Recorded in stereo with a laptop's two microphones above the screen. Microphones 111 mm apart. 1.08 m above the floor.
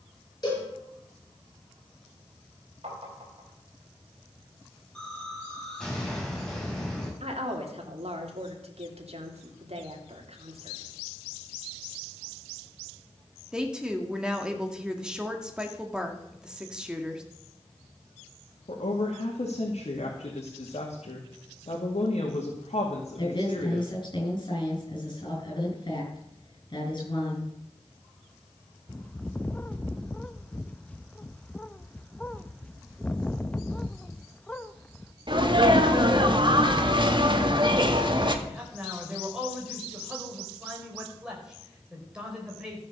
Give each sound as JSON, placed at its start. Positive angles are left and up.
{"t": 0.4, "sound": "a cowbell", "side_deg": 35, "distance_m": 8.0}
{"t": 2.8, "sound": "tapping", "side_deg": -65, "distance_m": 4.5}
{"t": 5.0, "sound": "an explosion", "side_deg": 5, "distance_m": 7.5}
{"t": 7.2, "sound": "a woman speaking", "side_deg": -65, "distance_m": 3.0}
{"t": 13.5, "sound": "a woman speaking", "side_deg": -10, "distance_m": 2.5}
{"t": 18.7, "sound": "a woman speaking", "side_deg": 70, "distance_m": 2.5}
{"t": 23.2, "sound": "a woman speaking", "side_deg": 40, "distance_m": 7.5}
{"t": 28.9, "sound": "a bird", "side_deg": 10, "distance_m": 0.7}
{"t": 35.3, "sound": "a sneeze", "side_deg": -45, "distance_m": 1.9}
{"t": 38.5, "sound": "a man speaking", "side_deg": -10, "distance_m": 4.5}